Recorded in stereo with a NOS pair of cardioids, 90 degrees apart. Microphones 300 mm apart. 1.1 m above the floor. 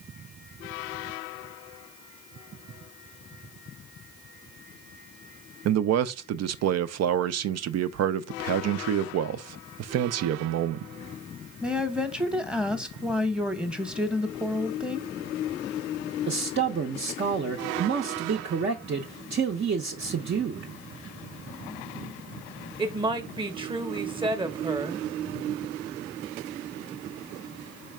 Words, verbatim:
In the West, the display of flowers seems to be a part of the pageantry of wealth, a fancy of a moment. May I venture to ask why you're interested in the poor old thing? The stubborn scholar must be corrected till he is subdued. It might be truly said of her.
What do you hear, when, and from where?
5.7 s a man speaking: 60° right, 0.5 m
11.6 s a woman speaking: 5° right, 0.9 m
16.3 s a man speaking: 40° right, 0.7 m
22.8 s a woman speaking: 15° right, 0.9 m